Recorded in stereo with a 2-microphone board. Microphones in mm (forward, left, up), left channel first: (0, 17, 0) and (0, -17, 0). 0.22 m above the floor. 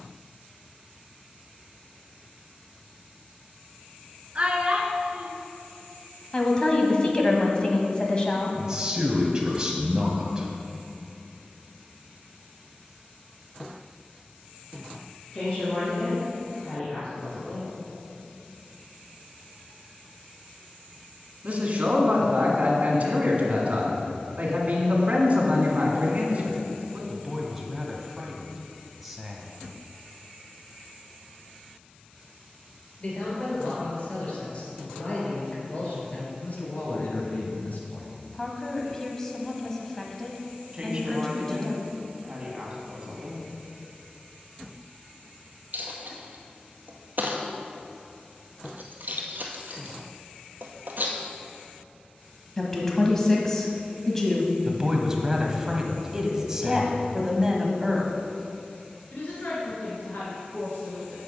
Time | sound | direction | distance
4.3 | a child speaking | 35° right (ahead or behind) | 1.3 m
6.3 | a woman speaking | 30° left (ahead or behind) | 1.3 m
8.6 | a man speaking | 25° right (ahead or behind) | 1.1 m
15.3 | a woman speaking | 40° left (ahead or behind) | 3.5 m
21.4 | a man speaking | 45° right (ahead or behind) | 1.9 m
27.1 | a man speaking | 5° right (ahead or behind) | 1.0 m
33.0 | a man speaking | 35° left (ahead or behind) | 3.5 m
36.4 | a man speaking | 55° left (ahead or behind) | 2.5 m
38.3 | a woman speaking | 10° left (ahead or behind) | 1.1 m
40.7 | a woman speaking | 30° right (ahead or behind) | 1.9 m
45.7 | a dropped coin | 65° right (ahead or behind) | 1.5 m
52.6 | a woman speaking | 10° left (ahead or behind) | 1.4 m
54.6 | a man speaking | 20° right (ahead or behind) | 1.1 m
56.1 | a woman speaking | 15° right (ahead or behind) | 1.2 m
59.1 | a woman speaking | 60° left (ahead or behind) | 2.5 m